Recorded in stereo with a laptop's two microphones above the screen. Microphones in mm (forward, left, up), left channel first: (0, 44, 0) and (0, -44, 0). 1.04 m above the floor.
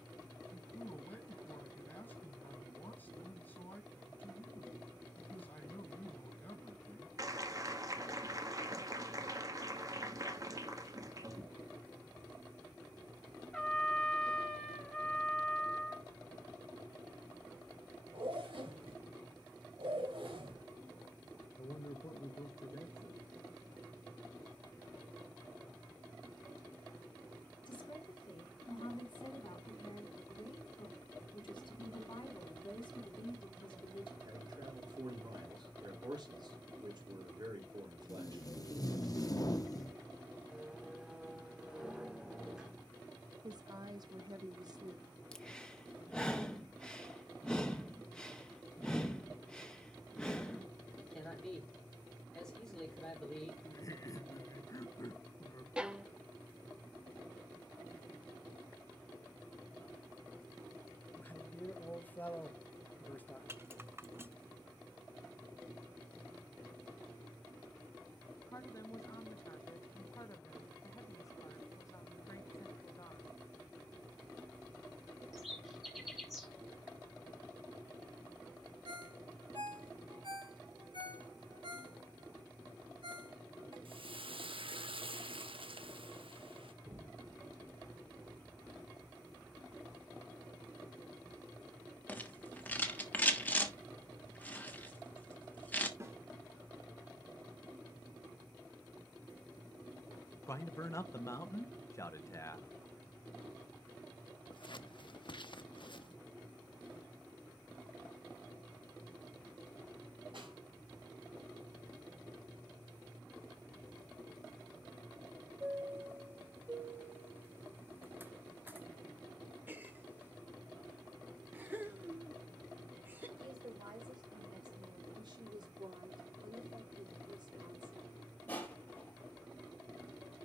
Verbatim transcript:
came away before I could ask him what he wants them, so I came to you, because I know you know everything. I wonder what we both did after. Despite the faith Muhammad said about preparing a great book, which was to be the Bible of those who believed in his religion. I had traveled forty miles, their horses, which were very poor in flesh. His eyes were heavy with sleep. Cannot be. As easily could I believe. My dear old fellow, burst out. Part of them was on the charger, and part of them, the heaviest part, was on the great central dock. Trying to burn up the mountain? Shouted Tad.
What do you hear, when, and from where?
0.5 s a man speaking: 20° left (ahead or behind), 5.5 m
7.2 s a clap: 40° right (ahead or behind), 1.7 m
13.5 s a trumpet: 10° left (ahead or behind), 1.2 m
18.1 s a zipper: 80° right, 3.5 m
21.6 s a man speaking: 45° left (ahead or behind), 1.0 m
27.6 s a woman speaking: 60° left (ahead or behind), 5 m
34.2 s a man speaking: 55° right (ahead or behind), 3 m
38.1 s tape being pulled: 45° left (ahead or behind), 0.7 m
40.5 s a squeak: 10° right (ahead or behind), 1.8 m
43.4 s a woman speaking: 50° right (ahead or behind), 1.0 m
45.3 s breathing: 10° left (ahead or behind), 0.8 m
51.0 s a man speaking: 5° left (ahead or behind), 3.5 m
53.6 s laughter: 40° left (ahead or behind), 0.6 m
55.8 s a violin: 10° right (ahead or behind), 0.5 m
61.2 s a man speaking: 20° left (ahead or behind), 1.2 m
63.5 s a rattle: 30° right (ahead or behind), 0.5 m
68.5 s a woman speaking: 40° left (ahead or behind), 1.2 m
75.3 s a bird: 5° right (ahead or behind), 1.4 m
78.8 s a ringtone: 65° right (ahead or behind), 4.5 m
83.8 s frying: 80° right, 0.7 m
86.8 s an explosion: 30° right (ahead or behind), 1.8 m
92.1 s a rattle: 20° left (ahead or behind), 1.2 m
96.0 s a snare drum: 30° right (ahead or behind), 2 m
100.5 s a man speaking: 35° left (ahead or behind), 0.8 m
104.5 s scissors: 65° left (ahead or behind), 0.7 m
110.3 s a snare drum: 70° right (ahead or behind), 5 m
115.6 s a chime: 25° right (ahead or behind), 0.6 m
119.7 s a gasp: 20° right (ahead or behind), 1.3 m
123.4 s a woman speaking: 60° right (ahead or behind), 4.5 m
125.2 s a woman speaking: 60° right (ahead or behind), 2.5 m
128.5 s crushing: 20° left (ahead or behind), 5 m